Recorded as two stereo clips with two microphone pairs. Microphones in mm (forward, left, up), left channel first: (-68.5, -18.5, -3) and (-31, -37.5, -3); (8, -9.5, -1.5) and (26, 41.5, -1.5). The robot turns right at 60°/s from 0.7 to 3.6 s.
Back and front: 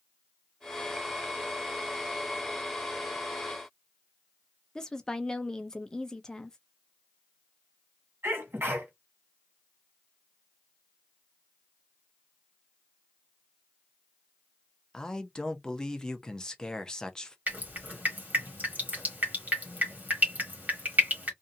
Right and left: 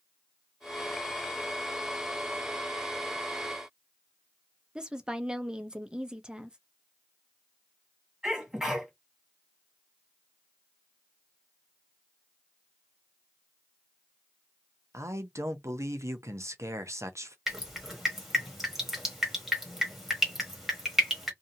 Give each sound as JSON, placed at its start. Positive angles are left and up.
{"t": 4.8, "sound": "a woman speaking", "azimuth_deg": 120, "distance_m": 0.5}
{"t": 8.2, "sound": "a sneeze", "azimuth_deg": -5, "distance_m": 1.8}
{"t": 14.9, "sound": "a man speaking", "azimuth_deg": 85, "distance_m": 0.6}
{"t": 17.5, "sound": "dripping", "azimuth_deg": -10, "distance_m": 1.3}